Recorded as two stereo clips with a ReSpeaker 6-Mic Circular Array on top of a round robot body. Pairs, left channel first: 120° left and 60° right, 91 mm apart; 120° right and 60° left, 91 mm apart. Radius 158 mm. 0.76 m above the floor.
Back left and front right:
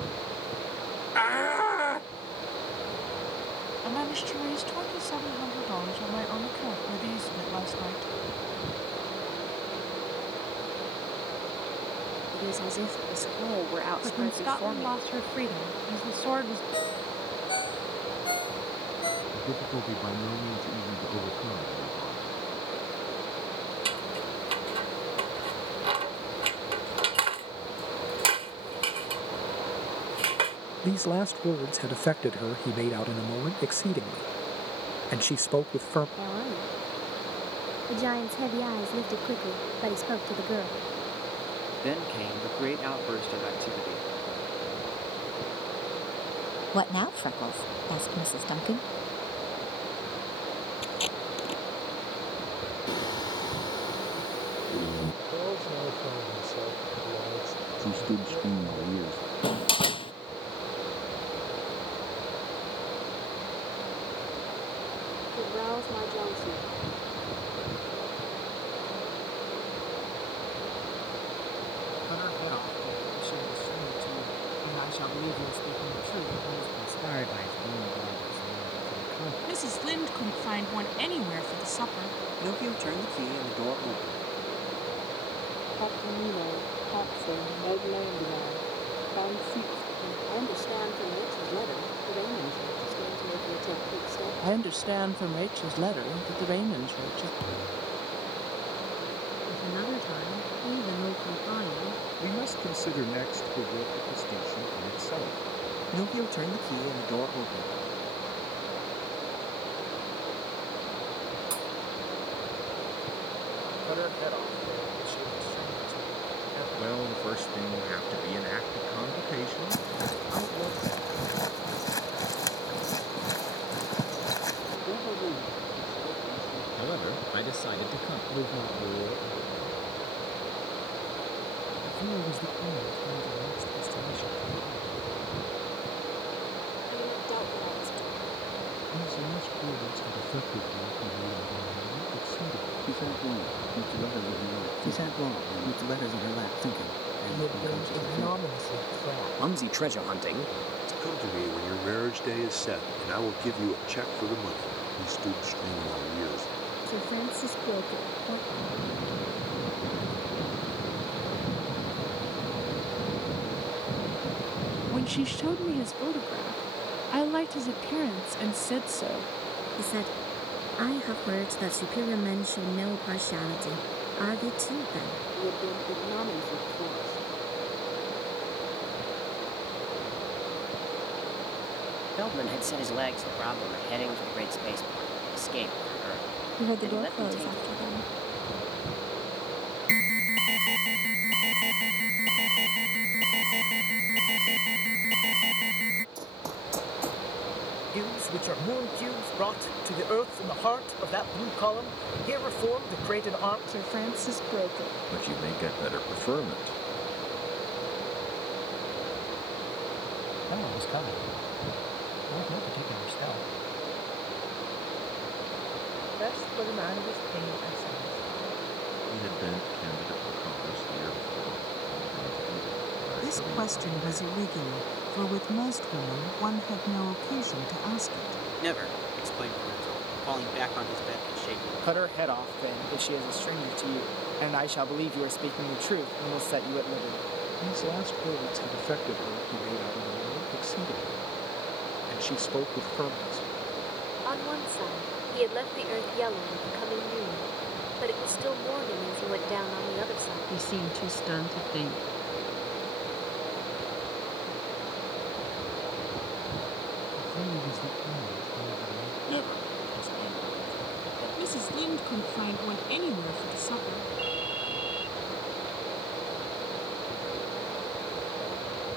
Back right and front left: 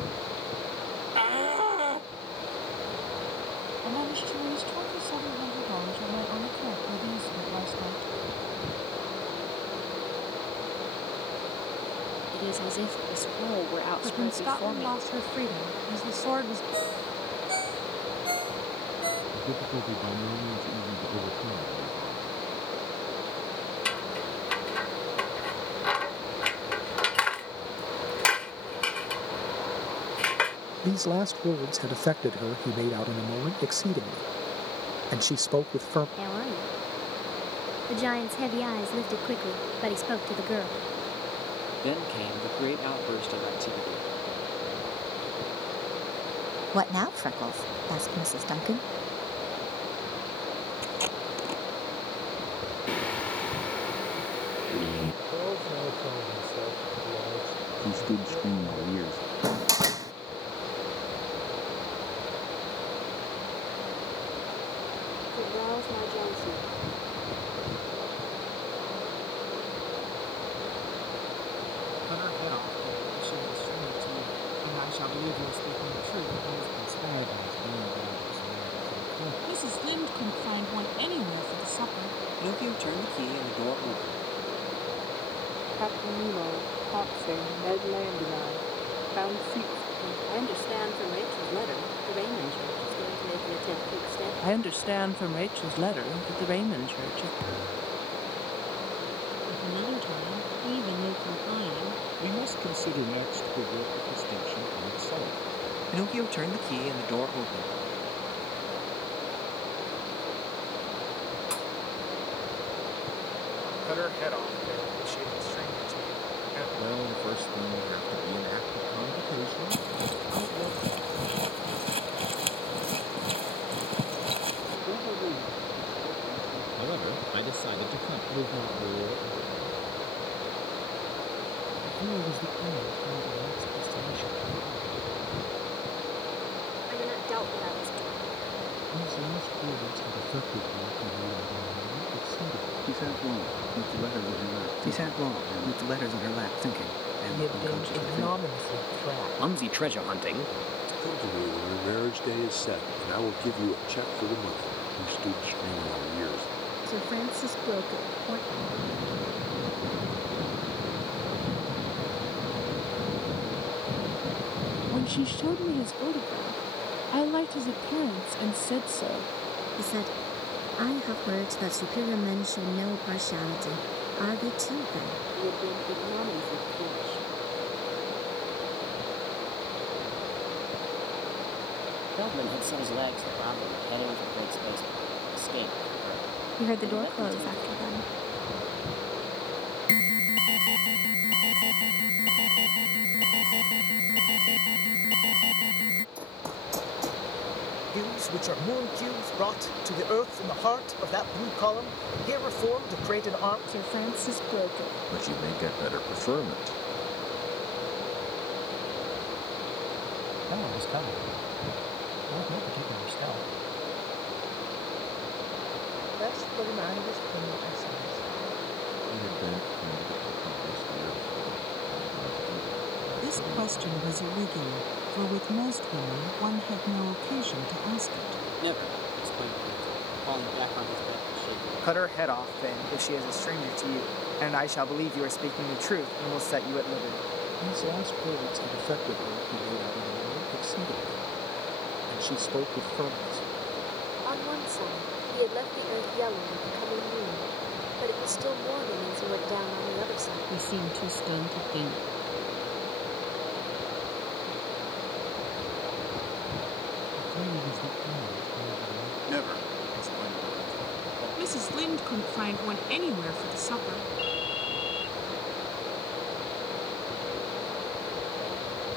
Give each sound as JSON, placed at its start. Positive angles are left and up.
{"t": 1.1, "sound": "a shout", "azimuth_deg": 55}
{"t": 3.8, "sound": "a woman speaking", "azimuth_deg": 30}
{"t": 12.3, "sound": "a woman speaking", "azimuth_deg": -120}
{"t": 14.0, "sound": "a woman speaking", "azimuth_deg": 10}
{"t": 16.7, "sound": "a ringtone", "azimuth_deg": 85}
{"t": 19.3, "sound": "a man speaking", "azimuth_deg": 70}
{"t": 23.9, "sound": "scissors", "azimuth_deg": -40}
{"t": 30.8, "sound": "a man speaking", "azimuth_deg": 70}
{"t": 36.2, "sound": "a woman speaking", "azimuth_deg": -30}
{"t": 41.8, "sound": "a man speaking", "azimuth_deg": -130}
{"t": 46.7, "sound": "a woman speaking", "azimuth_deg": 100}
{"t": 50.8, "sound": "tape being pulled", "azimuth_deg": 125}
{"t": 52.9, "sound": "singing", "azimuth_deg": 165}
{"t": 55.2, "sound": "a man speaking", "azimuth_deg": -10}
{"t": 57.8, "sound": "a man speaking", "azimuth_deg": -65}
{"t": 59.4, "sound": "a door slam", "azimuth_deg": 110}
{"t": 65.3, "sound": "a woman speaking", "azimuth_deg": -125}
{"t": 72.1, "sound": "a man speaking", "azimuth_deg": 90}
{"t": 76.8, "sound": "a man speaking", "azimuth_deg": 55}
{"t": 79.5, "sound": "a woman speaking", "azimuth_deg": 30}
{"t": 82.4, "sound": "a man speaking", "azimuth_deg": -120}
{"t": 85.7, "sound": "a woman speaking", "azimuth_deg": 130}
{"t": 90.3, "sound": "a woman speaking", "azimuth_deg": 170}
{"t": 94.4, "sound": "a woman speaking", "azimuth_deg": -55}
{"t": 97.4, "sound": "a thud", "azimuth_deg": 130}
{"t": 99.5, "sound": "a woman speaking", "azimuth_deg": 70}
{"t": 102.2, "sound": "a man speaking", "azimuth_deg": 65}
{"t": 105.9, "sound": "a man speaking", "azimuth_deg": 155}
{"t": 111.5, "sound": "a pop", "azimuth_deg": -20}
{"t": 113.8, "sound": "a man speaking", "azimuth_deg": -30}
{"t": 116.8, "sound": "a man speaking", "azimuth_deg": 20}
{"t": 119.7, "sound": "a rattle", "azimuth_deg": 70}
{"t": 124.9, "sound": "a man speaking", "azimuth_deg": 60}
{"t": 126.8, "sound": "a man speaking", "azimuth_deg": 80}
{"t": 128.3, "sound": "a man speaking", "azimuth_deg": 90}
{"t": 131.8, "sound": "a man speaking", "azimuth_deg": 135}
{"t": 136.9, "sound": "a woman speaking", "azimuth_deg": 130}
{"t": 138.9, "sound": "a man speaking", "azimuth_deg": 100}
{"t": 142.9, "sound": "a man speaking", "azimuth_deg": 140}
{"t": 144.9, "sound": "a man speaking", "azimuth_deg": 155}
{"t": 147.3, "sound": "a woman speaking", "azimuth_deg": 165}
{"t": 149.4, "sound": "a man speaking", "azimuth_deg": -10}
{"t": 151.0, "sound": "a man speaking", "azimuth_deg": -145}
{"t": 155.0, "sound": "a man speaking", "azimuth_deg": -10}
{"t": 156.9, "sound": "a woman speaking", "azimuth_deg": 110}
{"t": 158.5, "sound": "snoring", "azimuth_deg": 85}
{"t": 164.9, "sound": "a woman speaking", "azimuth_deg": -150}
{"t": 169.8, "sound": "a woman speaking", "azimuth_deg": 5}
{"t": 175.3, "sound": "a woman speaking", "azimuth_deg": 70}
{"t": 182.2, "sound": "a man speaking", "azimuth_deg": 35}
{"t": 186.6, "sound": "a woman speaking", "azimuth_deg": -50}
{"t": 189.9, "sound": "an alarm", "azimuth_deg": -150}
{"t": 196.2, "sound": "running footsteps", "azimuth_deg": -15}
{"t": 197.9, "sound": "a man speaking", "azimuth_deg": -170}
{"t": 203.7, "sound": "a woman speaking", "azimuth_deg": -110}
{"t": 205.1, "sound": "a man speaking", "azimuth_deg": -175}
{"t": 210.5, "sound": "a man speaking", "azimuth_deg": 90}
{"t": 216.2, "sound": "a woman speaking", "azimuth_deg": 10}
{"t": 219.1, "sound": "a man speaking", "azimuth_deg": 25}
{"t": 223.2, "sound": "a woman speaking", "azimuth_deg": 65}
{"t": 228.6, "sound": "a man speaking", "azimuth_deg": 35}
{"t": 231.8, "sound": "a man speaking", "azimuth_deg": -65}
{"t": 237.6, "sound": "a man speaking", "azimuth_deg": 40}
{"t": 244.2, "sound": "a woman speaking", "azimuth_deg": 15}
{"t": 250.5, "sound": "a woman speaking", "azimuth_deg": 40}
{"t": 257.2, "sound": "a man speaking", "azimuth_deg": 60}
{"t": 259.3, "sound": "a man speaking", "azimuth_deg": 120}
{"t": 261.4, "sound": "a woman speaking", "azimuth_deg": 145}
{"t": 264.2, "sound": "a ringtone", "azimuth_deg": -135}